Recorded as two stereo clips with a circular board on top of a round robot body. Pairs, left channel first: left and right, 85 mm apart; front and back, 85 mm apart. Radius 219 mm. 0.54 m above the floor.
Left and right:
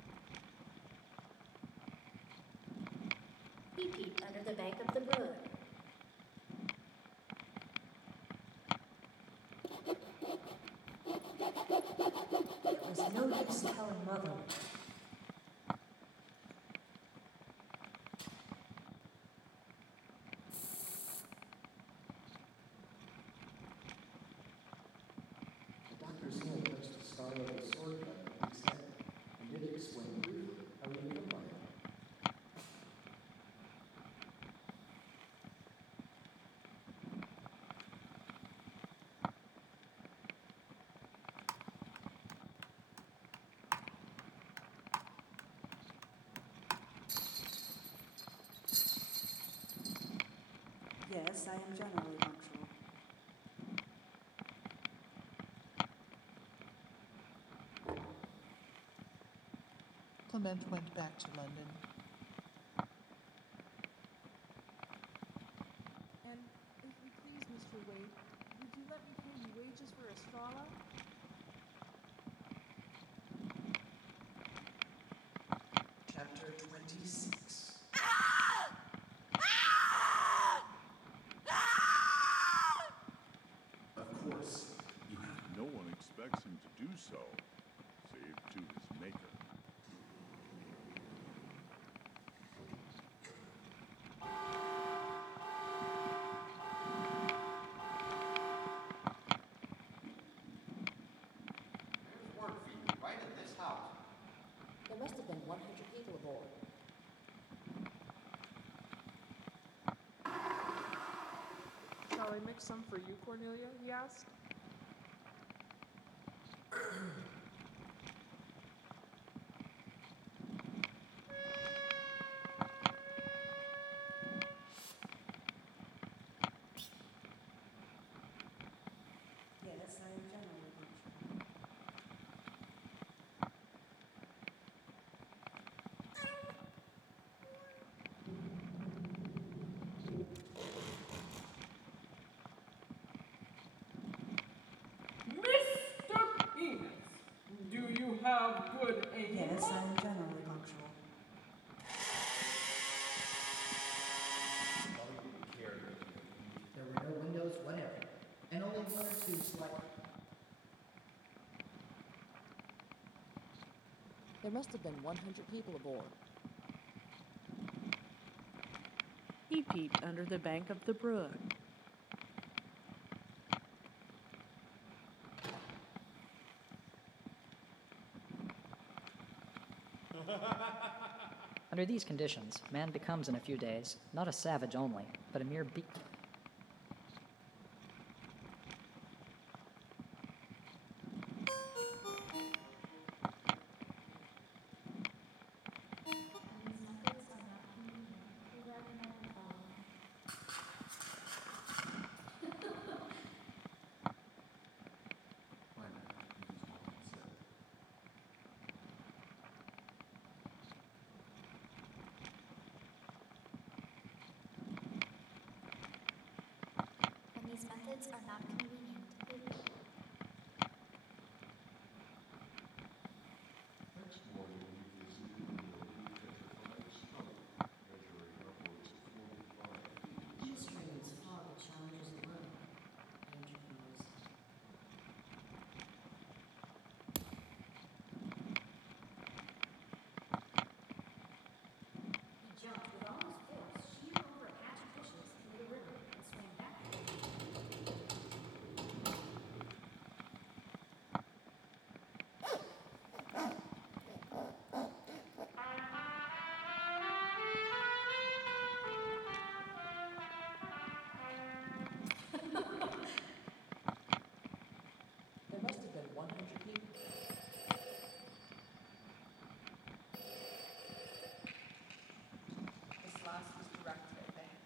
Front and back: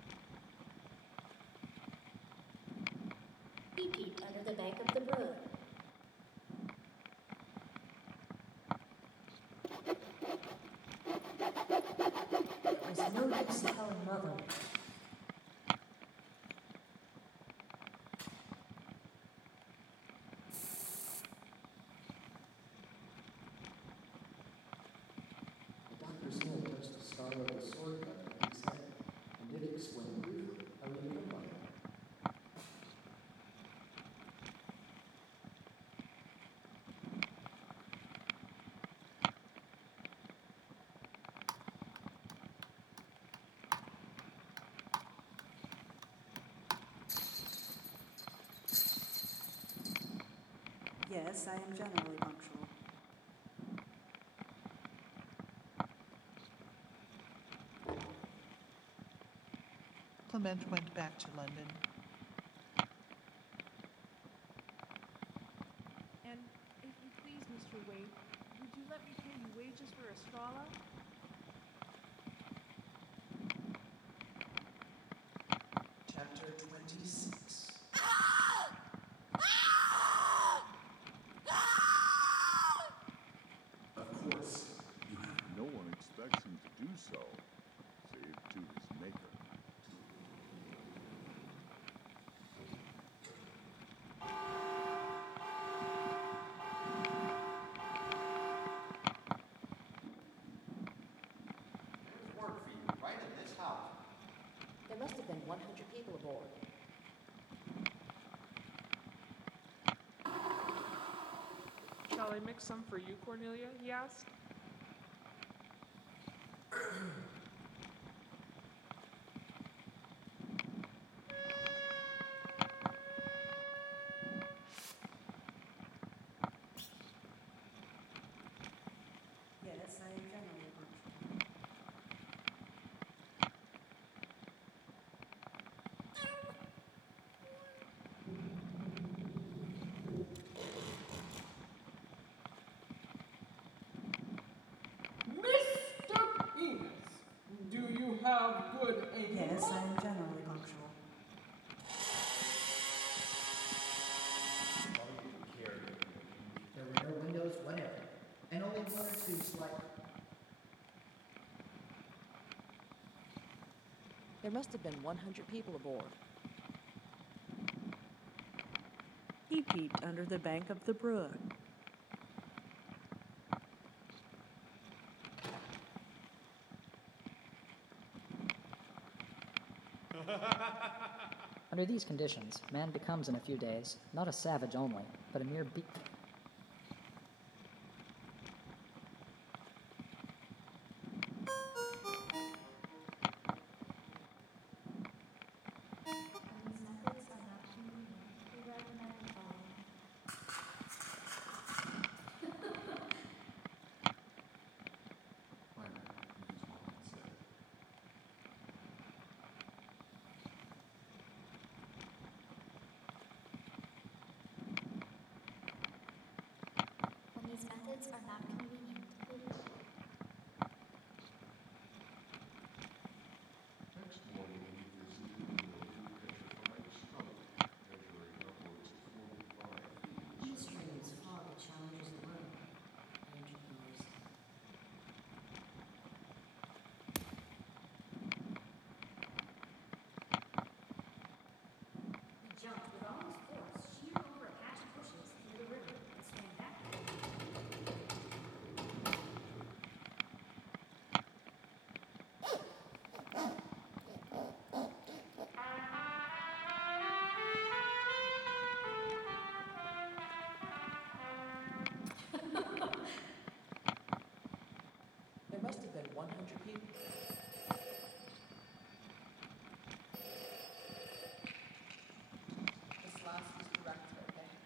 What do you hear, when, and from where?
3.8 s a woman speaking: 160° left, 3.5 m; by 5.4 s 135° left, 3.5 m
9.6 s sawing: 80° left, 0.8 m
12.7 s a woman speaking: 40° right, 3 m
14.5 s breaking glass: 70° left, 4 m
20.5 s a hiss: 85° left, 0.6 m
25.9 s a man speaking: 25° left, 5.5 m
32.6 s a snare drum: 45° left, 5.5 m
41.5 s typing on a keyboard: 145° right, 0.7 m
47.1 s a rattle: 50° right, 2.5 m
51.0 s a woman speaking: 120° left, 2.5 m
57.9 s knocking: 25° right, 2.5 m
60.3 s a woman speaking: 105° left, 1.1 m
66.2 s a woman speaking: 105° left, 1.6 m
76.1 s a woman speaking: 140° left, 5.5 m
77.9 s a scream: 165° left, 1.0 m
84.0 s a man speaking: 120° left, 8 m
85.5 s a man speaking: 175° right, 0.8 m
89.8 s a sliding door: 155° left, 3.5 m
94.2 s a buzzer: 75° left, 8 m
100.0 s tapping: 150° left, 5 m
102.0 s a man speaking: 125° left, 6 m
104.9 s a woman speaking: 80° left, 3 m
110.2 s a sliding door: 175° right, 0.8 m
112.1 s a woman speaking: 75° left, 1.2 m
116.7 s throat clearing: 50° left, 7.5 m
121.3 s a trumpet: 140° right, 0.7 m
124.6 s a whoosh: 90° left, 2 m
126.8 s a clunk: 55° right, 1.7 m
129.5 s a woman speaking: 70° left, 5 m
136.1 s a cat meowing: 145° left, 0.9 m
138.3 s breathing: 100° left, 3.5 m
140.3 s tape being pulled: 140° left, 5 m
145.3 s a shout: 155° left, 1.8 m
149.2 s a woman speaking: 45° left, 4.5 m
151.8 s a blender: 165° left, 2.5 m
155.0 s a man speaking: 30° left, 4.5 m
156.8 s a man speaking: 50° left, 9 m
158.9 s a hiss: 60° right, 1.2 m
164.4 s a woman speaking: 80° left, 0.8 m
169.5 s a woman speaking: 145° right, 0.8 m
175.4 s a microwave: 40° left, 6 m
180.1 s laughter: 95° left, 3 m
181.7 s a man speaking: 10° right, 0.7 m
185.9 s a microwave: 45° left, 3.5 m
191.5 s a ringtone: 90° left, 1.2 m
196.5 s a woman speaking: 85° left, 4.5 m
200.3 s scissors: 60° left, 4.5 m
202.2 s a giggle: 60° left, 10 m
205.8 s a man speaking: 100° left, 6.5 m
217.3 s a woman speaking: straight ahead, 4 m
219.5 s a gunshot: 55° left, 0.8 m
223.9 s a man speaking: 110° left, 6.5 m
230.4 s a woman speaking: 105° left, 7.5 m
237.2 s a thud: 85° right, 0.6 m
242.4 s a woman speaking: 55° left, 9 m
246.8 s typing on a keyboard: 70° right, 0.9 m
252.4 s a zipper: 155° left, 0.6 m
255.6 s a trumpet: 110° left, 6 m
262.1 s a giggle: 35° left, 5.5 m
265.5 s a woman speaking: 85° left, 5 m
266.9 s a phone ringing: 50° left, 9.5 m
271.5 s frying: 100° left, 9.5 m
273.0 s a woman speaking: 145° left, 5.5 m